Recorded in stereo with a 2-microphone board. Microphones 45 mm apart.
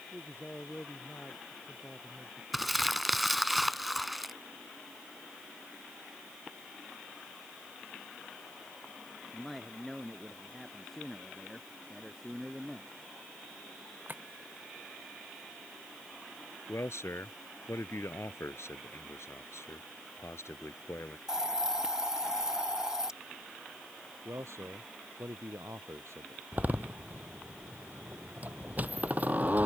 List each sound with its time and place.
0.1 s a man speaking: 40° left (ahead or behind)
2.5 s crumpling: centre (ahead or behind)
9.3 s a man speaking: 5° left (ahead or behind)
14.1 s tapping: 40° right (ahead or behind)
16.7 s a man speaking: 70° left (ahead or behind)
21.3 s a hiss: 15° right (ahead or behind)
24.2 s a man speaking: 75° right (ahead or behind)
26.5 s a door slam: 35° right (ahead or behind)